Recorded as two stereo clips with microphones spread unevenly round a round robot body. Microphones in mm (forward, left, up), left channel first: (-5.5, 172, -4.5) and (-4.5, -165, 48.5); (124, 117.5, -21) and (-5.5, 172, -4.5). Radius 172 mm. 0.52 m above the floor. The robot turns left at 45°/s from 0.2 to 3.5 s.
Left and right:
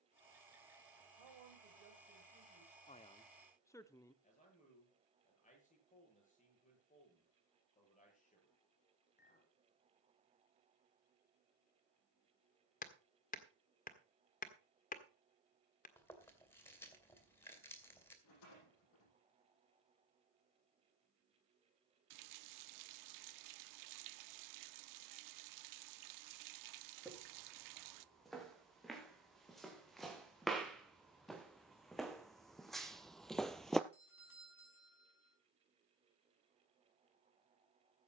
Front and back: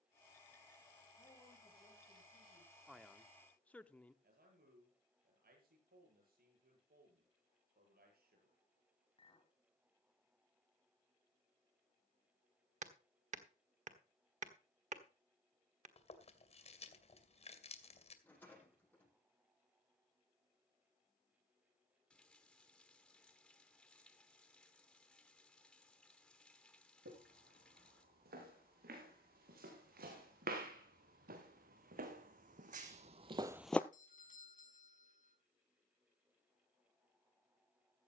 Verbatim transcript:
How long could just continue? Ion. Certainly. As I moved, an icy coldness seemed to enfold me, so that I shivered.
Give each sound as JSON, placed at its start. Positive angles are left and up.
{"t": 1.2, "sound": "a woman speaking", "azimuth_deg": -95, "distance_m": 2.5}
{"t": 2.9, "sound": "a man speaking", "azimuth_deg": 65, "distance_m": 0.7}
{"t": 4.2, "sound": "a man speaking", "azimuth_deg": 160, "distance_m": 8.0}
{"t": 9.2, "sound": "a clink", "azimuth_deg": 25, "distance_m": 3.5}
{"t": 12.8, "sound": "hammering", "azimuth_deg": 140, "distance_m": 1.5}
{"t": 16.0, "sound": "chewing", "azimuth_deg": 10, "distance_m": 2.5}
{"t": 18.2, "sound": "a rattle", "azimuth_deg": 55, "distance_m": 9.5}
{"t": 22.1, "sound": "a running tap", "azimuth_deg": -100, "distance_m": 0.5}
{"t": 27.1, "sound": "footsteps", "azimuth_deg": 180, "distance_m": 7.0}
{"t": 33.9, "sound": "a doorbell", "azimuth_deg": -5, "distance_m": 5.0}